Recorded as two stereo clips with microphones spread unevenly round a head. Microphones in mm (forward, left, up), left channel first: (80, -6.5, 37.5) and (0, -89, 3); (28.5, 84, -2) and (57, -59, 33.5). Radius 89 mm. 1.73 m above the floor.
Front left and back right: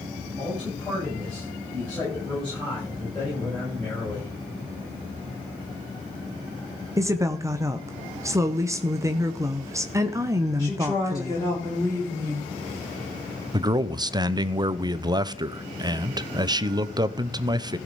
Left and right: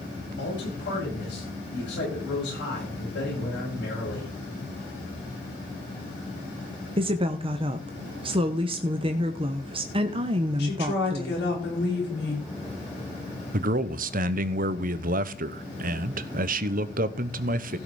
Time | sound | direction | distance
0.4 | a man speaking | 130° left | 9 m
7.0 | a woman speaking | 60° right | 0.8 m
10.6 | a woman speaking | 120° left | 7.5 m
13.5 | a man speaking | 75° right | 0.8 m